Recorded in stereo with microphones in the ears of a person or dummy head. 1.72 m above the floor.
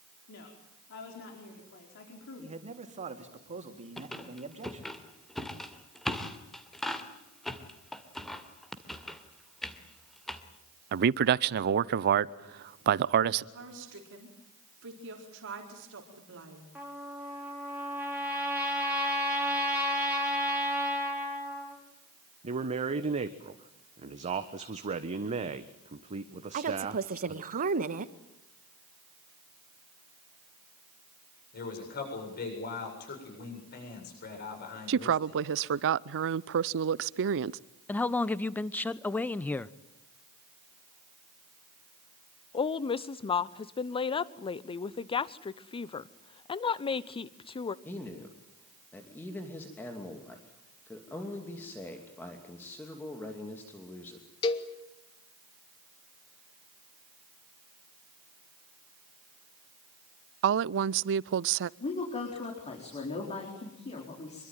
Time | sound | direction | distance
0.3 | a woman speaking | 65° left (ahead or behind) | 4.5 m
2.4 | a man speaking | 35° right (ahead or behind) | 3 m
4.0 | a squeak | 5° left (ahead or behind) | 2 m
10.9 | a man speaking | 50° right (ahead or behind) | 0.6 m
13.5 | a woman speaking | 75° right (ahead or behind) | 4 m
16.8 | a trumpet | 5° right (ahead or behind) | 5 m
22.4 | a man speaking | 35° right (ahead or behind) | 1.2 m
26.5 | a woman speaking | 45° right (ahead or behind) | 1.4 m
31.5 | a man speaking | 55° left (ahead or behind) | 8 m
34.9 | a woman speaking | 55° right (ahead or behind) | 0.6 m
37.9 | a man speaking | 10° left (ahead or behind) | 0.9 m
42.5 | a woman speaking | 30° left (ahead or behind) | 0.9 m
47.9 | a man speaking | 10° left (ahead or behind) | 2.5 m
54.4 | a cowbell | 30° left (ahead or behind) | 2 m
60.4 | a woman speaking | 60° right (ahead or behind) | 0.6 m
61.8 | a woman speaking | 35° left (ahead or behind) | 4.5 m